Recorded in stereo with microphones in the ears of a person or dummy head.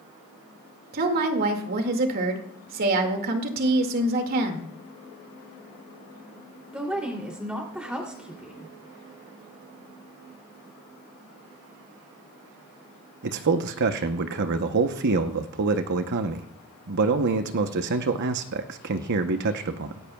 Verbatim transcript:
Tell my wife what has occurred. Say I will come to tea as soon as I can. The wedding is not the housekeeping. Its full discussion would cover the whole field of political economy, but only its most essential aspects can here be touched upon.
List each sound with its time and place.
0.9 s a woman speaking: 50° right (ahead or behind), 2 m
6.7 s a woman speaking: 5° right (ahead or behind), 3 m
13.2 s a man speaking: 55° right (ahead or behind), 0.8 m